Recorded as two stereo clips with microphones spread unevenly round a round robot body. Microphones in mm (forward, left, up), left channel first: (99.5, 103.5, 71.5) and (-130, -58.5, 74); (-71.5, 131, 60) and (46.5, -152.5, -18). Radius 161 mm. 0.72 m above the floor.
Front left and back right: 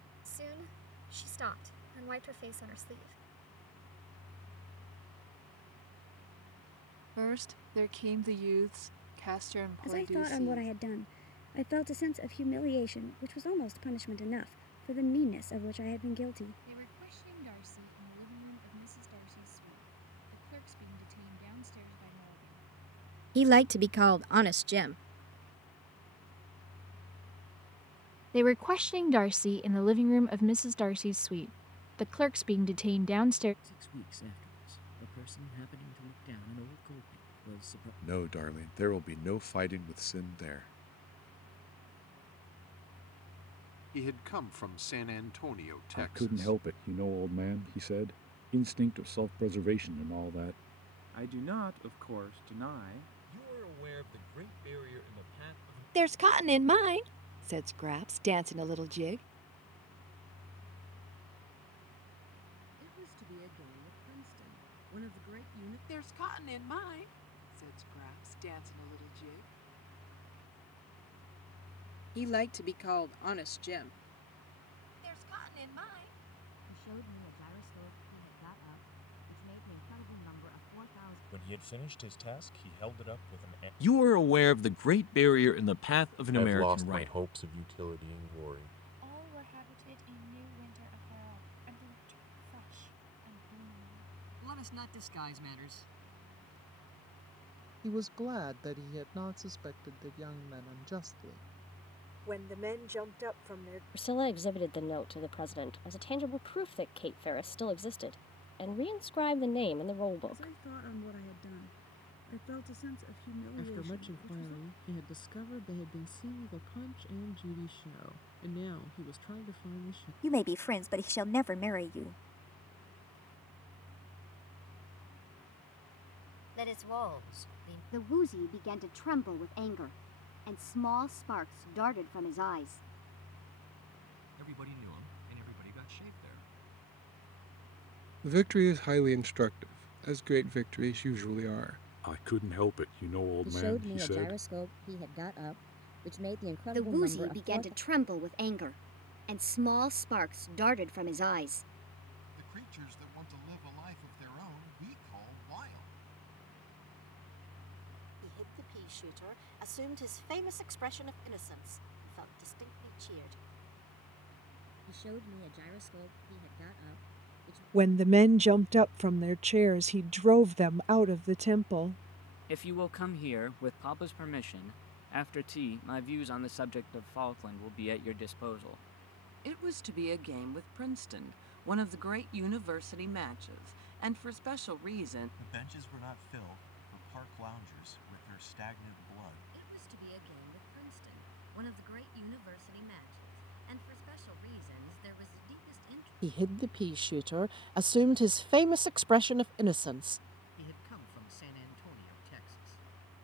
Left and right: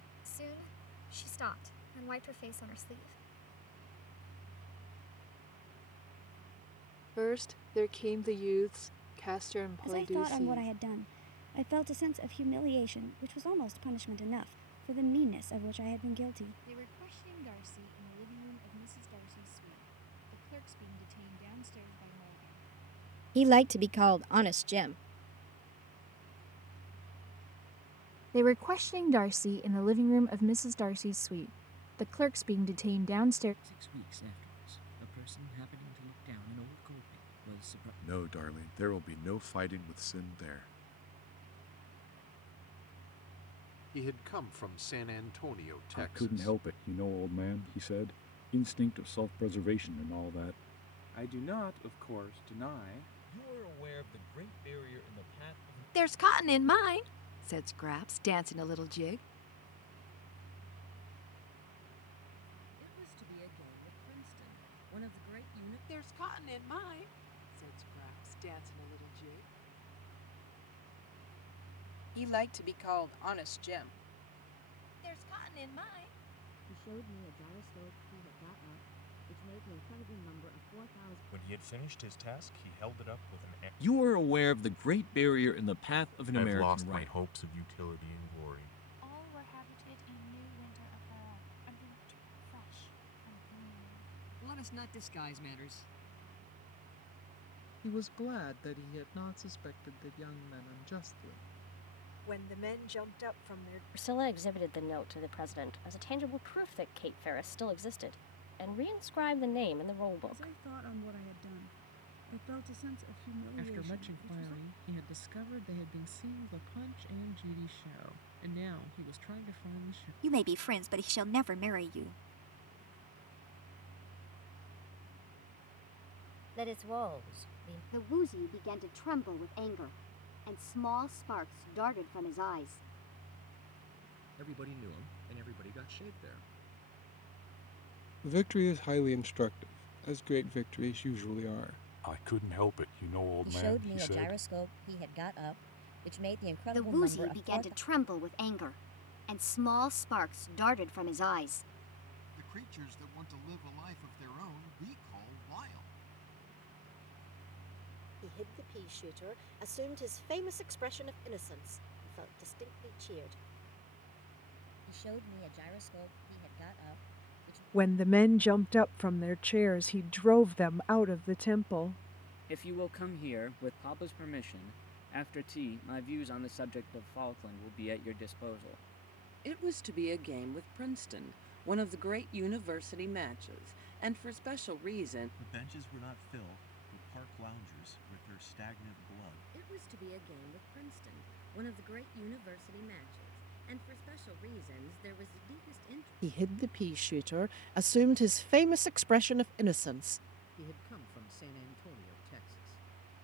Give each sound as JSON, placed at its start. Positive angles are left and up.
{"t": 0.2, "sound": "a woman speaking", "azimuth_deg": 165}
{"t": 7.2, "sound": "a woman speaking", "azimuth_deg": -155}
{"t": 9.8, "sound": "a woman speaking", "azimuth_deg": -25}
{"t": 16.7, "sound": "a woman speaking", "azimuth_deg": -110}
{"t": 23.4, "sound": "a woman speaking", "azimuth_deg": -105}
{"t": 28.3, "sound": "a woman speaking", "azimuth_deg": -60}
{"t": 33.6, "sound": "a man speaking", "azimuth_deg": -30}
{"t": 38.0, "sound": "a man speaking", "azimuth_deg": 65}
{"t": 43.9, "sound": "a man speaking", "azimuth_deg": 60}
{"t": 45.9, "sound": "a man speaking", "azimuth_deg": 170}
{"t": 51.1, "sound": "a man speaking", "azimuth_deg": 180}
{"t": 53.3, "sound": "a man speaking", "azimuth_deg": 170}
{"t": 56.0, "sound": "a woman speaking", "azimuth_deg": 155}
{"t": 62.8, "sound": "a woman speaking", "azimuth_deg": -85}
{"t": 65.9, "sound": "a woman speaking", "azimuth_deg": 65}
{"t": 72.2, "sound": "a woman speaking", "azimuth_deg": 90}
{"t": 75.0, "sound": "a woman speaking", "azimuth_deg": 175}
{"t": 76.7, "sound": "a woman speaking", "azimuth_deg": 35}
{"t": 81.3, "sound": "a man speaking", "azimuth_deg": 110}
{"t": 83.8, "sound": "a man speaking", "azimuth_deg": 55}
{"t": 86.3, "sound": "a man speaking", "azimuth_deg": 145}
{"t": 89.0, "sound": "a woman speaking", "azimuth_deg": 150}
{"t": 94.4, "sound": "a man speaking", "azimuth_deg": 175}
{"t": 97.8, "sound": "a woman speaking", "azimuth_deg": 150}
{"t": 102.3, "sound": "a woman speaking", "azimuth_deg": 135}
{"t": 103.9, "sound": "a woman speaking", "azimuth_deg": 105}
{"t": 110.3, "sound": "a woman speaking", "azimuth_deg": -25}
{"t": 113.6, "sound": "a woman speaking", "azimuth_deg": -40}
{"t": 120.2, "sound": "a woman speaking", "azimuth_deg": -45}
{"t": 126.6, "sound": "a woman speaking", "azimuth_deg": 15}
{"t": 127.9, "sound": "a woman speaking", "azimuth_deg": 65}
{"t": 134.4, "sound": "a man speaking", "azimuth_deg": -125}
{"t": 138.2, "sound": "a man speaking", "azimuth_deg": -170}
{"t": 142.0, "sound": "a man speaking", "azimuth_deg": 80}
{"t": 143.4, "sound": "a woman speaking", "azimuth_deg": -65}
{"t": 146.7, "sound": "a woman speaking", "azimuth_deg": 160}
{"t": 152.3, "sound": "a man speaking", "azimuth_deg": -110}
{"t": 158.2, "sound": "a woman speaking", "azimuth_deg": -135}
{"t": 164.9, "sound": "a woman speaking", "azimuth_deg": -85}
{"t": 167.7, "sound": "a woman speaking", "azimuth_deg": -130}
{"t": 172.5, "sound": "a man speaking", "azimuth_deg": 45}
{"t": 179.4, "sound": "a woman speaking", "azimuth_deg": -120}
{"t": 185.4, "sound": "a man speaking", "azimuth_deg": 50}
{"t": 189.5, "sound": "a woman speaking", "azimuth_deg": -130}
{"t": 196.2, "sound": "a woman speaking", "azimuth_deg": -80}
{"t": 200.6, "sound": "a man speaking", "azimuth_deg": 35}